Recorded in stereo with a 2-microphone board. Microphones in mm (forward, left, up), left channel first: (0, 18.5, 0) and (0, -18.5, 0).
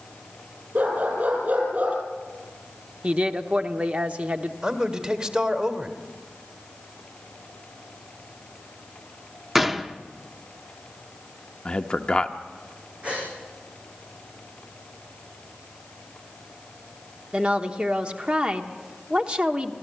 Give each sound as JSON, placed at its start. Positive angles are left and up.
{"t": 0.8, "sound": "a dog barking", "side_deg": -50, "distance_m": 5.0}
{"t": 3.0, "sound": "a man speaking", "side_deg": -40, "distance_m": 1.0}
{"t": 4.6, "sound": "a man speaking", "side_deg": -30, "distance_m": 1.9}
{"t": 9.6, "sound": "a gunshot", "side_deg": -10, "distance_m": 0.7}
{"t": 11.7, "sound": "a man speaking", "side_deg": 25, "distance_m": 0.9}
{"t": 13.0, "sound": "a gasp", "side_deg": -35, "distance_m": 9.5}
{"t": 17.3, "sound": "a woman speaking", "side_deg": -30, "distance_m": 1.2}